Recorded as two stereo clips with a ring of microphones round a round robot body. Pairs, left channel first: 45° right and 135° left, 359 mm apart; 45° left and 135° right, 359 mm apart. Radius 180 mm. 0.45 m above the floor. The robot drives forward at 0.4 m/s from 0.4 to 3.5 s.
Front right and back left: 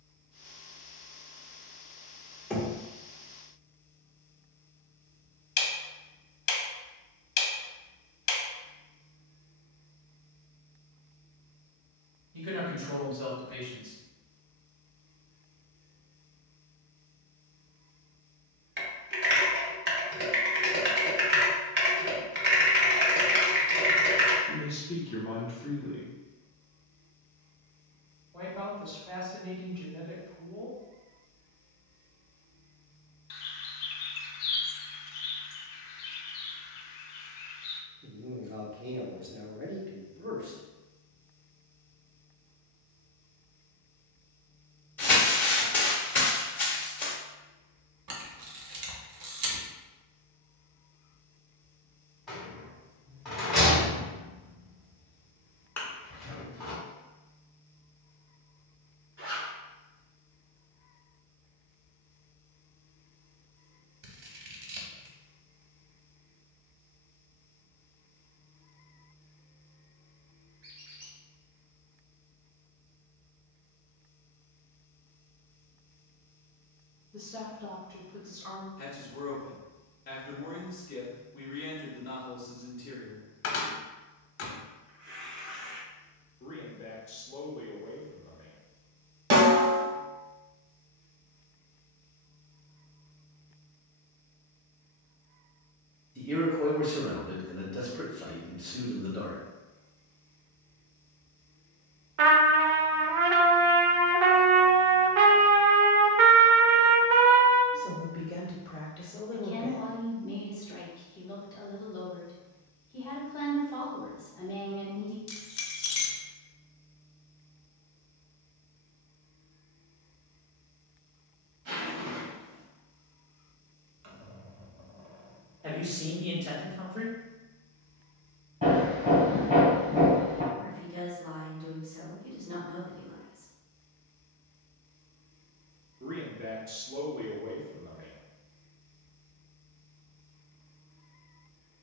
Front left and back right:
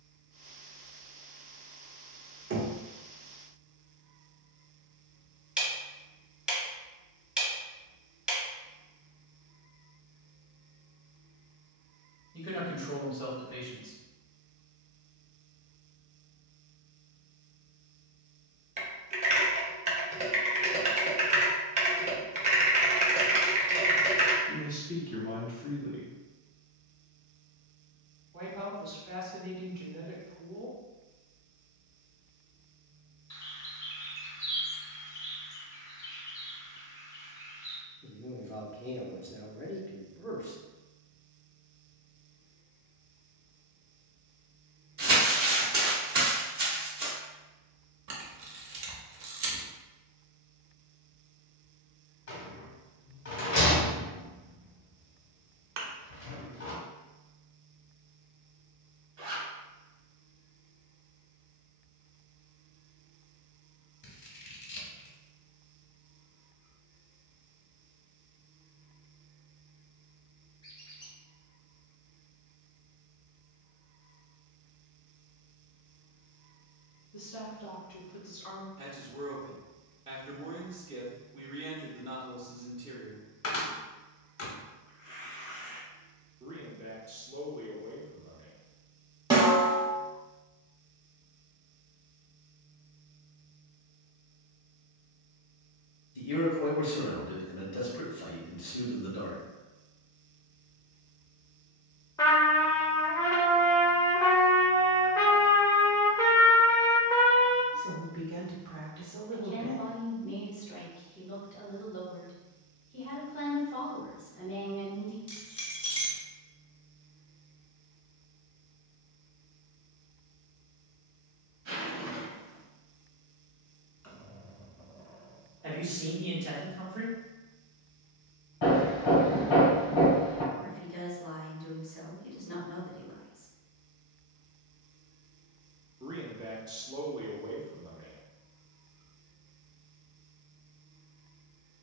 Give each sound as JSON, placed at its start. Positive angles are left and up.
{"t": 2.5, "sound": "knocking", "azimuth_deg": -130, "distance_m": 0.6}
{"t": 5.6, "sound": "ticking", "azimuth_deg": -45, "distance_m": 0.8}
{"t": 12.3, "sound": "a man speaking", "azimuth_deg": 120, "distance_m": 1.8}
{"t": 18.8, "sound": "typing on a keyboard", "azimuth_deg": 170, "distance_m": 0.7}
{"t": 24.5, "sound": "a man speaking", "azimuth_deg": 10, "distance_m": 1.0}
{"t": 28.3, "sound": "a woman speaking", "azimuth_deg": -155, "distance_m": 1.7}
{"t": 33.3, "sound": "a bird", "azimuth_deg": -35, "distance_m": 0.7}
{"t": 38.0, "sound": "a man speaking", "azimuth_deg": 120, "distance_m": 0.8}
{"t": 45.0, "sound": "crumpling", "azimuth_deg": -125, "distance_m": 1.4}
{"t": 48.1, "sound": "a camera shutter", "azimuth_deg": 170, "distance_m": 0.8}
{"t": 52.3, "sound": "a rattle", "azimuth_deg": 45, "distance_m": 1.3}
{"t": 55.8, "sound": "a thud", "azimuth_deg": -130, "distance_m": 0.9}
{"t": 59.2, "sound": "a zipper", "azimuth_deg": -165, "distance_m": 1.5}
{"t": 64.0, "sound": "scissors", "azimuth_deg": 110, "distance_m": 0.7}
{"t": 70.6, "sound": "a squeak", "azimuth_deg": 120, "distance_m": 1.3}
{"t": 77.1, "sound": "a woman speaking", "azimuth_deg": 55, "distance_m": 1.7}
{"t": 78.8, "sound": "a man speaking", "azimuth_deg": -75, "distance_m": 0.8}
{"t": 83.4, "sound": "a cupboard door", "azimuth_deg": 0, "distance_m": 0.7}
{"t": 84.9, "sound": "tearing paper", "azimuth_deg": 80, "distance_m": 1.9}
{"t": 86.4, "sound": "a man speaking", "azimuth_deg": -90, "distance_m": 0.8}
{"t": 89.3, "sound": "a snare drum", "azimuth_deg": 145, "distance_m": 1.1}
{"t": 96.2, "sound": "a man speaking", "azimuth_deg": 55, "distance_m": 1.8}
{"t": 102.2, "sound": "a trumpet", "azimuth_deg": 125, "distance_m": 0.5}
{"t": 107.7, "sound": "a woman speaking", "azimuth_deg": -115, "distance_m": 1.0}
{"t": 109.3, "sound": "a woman speaking", "azimuth_deg": 15, "distance_m": 1.1}
{"t": 115.3, "sound": "keys jangling", "azimuth_deg": -25, "distance_m": 0.6}
{"t": 121.7, "sound": "a zipper", "azimuth_deg": 170, "distance_m": 1.3}
{"t": 124.0, "sound": "a squeak", "azimuth_deg": 130, "distance_m": 1.0}
{"t": 125.6, "sound": "a man speaking", "azimuth_deg": -165, "distance_m": 1.4}
{"t": 128.6, "sound": "hammering", "azimuth_deg": 65, "distance_m": 1.3}
{"t": 130.5, "sound": "a woman speaking", "azimuth_deg": 65, "distance_m": 1.9}
{"t": 136.0, "sound": "a man speaking", "azimuth_deg": 160, "distance_m": 0.8}